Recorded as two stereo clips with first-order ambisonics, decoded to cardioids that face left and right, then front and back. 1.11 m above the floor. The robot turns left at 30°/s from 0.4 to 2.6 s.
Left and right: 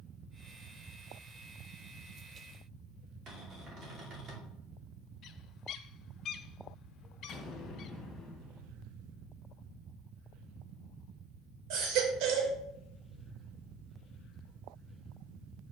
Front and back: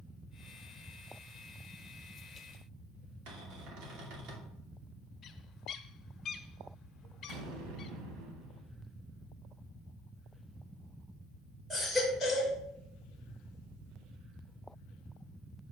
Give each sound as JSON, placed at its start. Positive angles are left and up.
{"t": 3.3, "sound": "a cupboard door", "azimuth_deg": -145, "distance_m": 2.5}
{"t": 5.2, "sound": "a bird", "azimuth_deg": 50, "distance_m": 0.9}
{"t": 7.3, "sound": "an explosion", "azimuth_deg": 170, "distance_m": 3.5}
{"t": 11.7, "sound": "a baby crying", "azimuth_deg": -95, "distance_m": 2.5}